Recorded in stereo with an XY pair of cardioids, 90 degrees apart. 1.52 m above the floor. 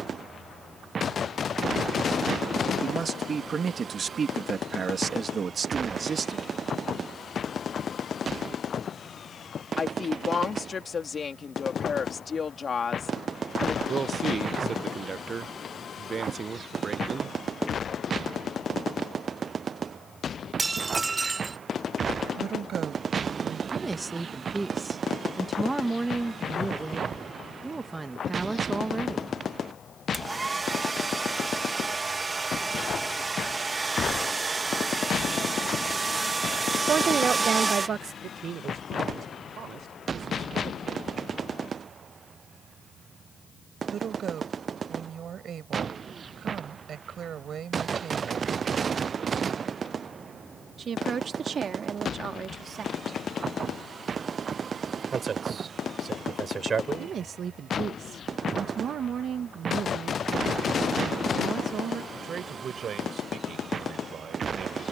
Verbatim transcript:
We must be permitted to speak of that Paris as though it still existed. I feed long strips of zinc into a pair of steel jaws. We'll see, said the conductor, advancing with Braden. Let him go. I may sleep in peace. And tomorrow morning, you will wake. You will find the palace all ready. Something wrote down by Buck's the key was promised. Little goat, when you are able, come and clear away my table. She approached the chair in which Aunt Rachel sat. Nonsense, said Professor sharply. You may sleep in peace. And tomorrow morning, you will wake. That's all. The trait of which I am speaking, he replied, name is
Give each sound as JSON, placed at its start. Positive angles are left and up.
{"t": 2.8, "sound": "a man speaking", "azimuth_deg": -50}
{"t": 9.8, "sound": "a woman speaking", "azimuth_deg": 45}
{"t": 13.9, "sound": "a man speaking", "azimuth_deg": -45}
{"t": 20.6, "sound": "dishes clattering", "azimuth_deg": -30}
{"t": 22.4, "sound": "a woman speaking", "azimuth_deg": -65}
{"t": 23.7, "sound": "a woman speaking", "azimuth_deg": -25}
{"t": 30.1, "sound": "a hair dryer", "azimuth_deg": -35}
{"t": 36.9, "sound": "a woman speaking", "azimuth_deg": -55}
{"t": 38.2, "sound": "a man speaking", "azimuth_deg": -65}
{"t": 43.9, "sound": "a woman speaking", "azimuth_deg": -65}
{"t": 50.8, "sound": "a woman speaking", "azimuth_deg": -55}
{"t": 55.1, "sound": "a man speaking", "azimuth_deg": -50}
{"t": 57.0, "sound": "a woman speaking", "azimuth_deg": -65}
{"t": 62.1, "sound": "a man speaking", "azimuth_deg": -60}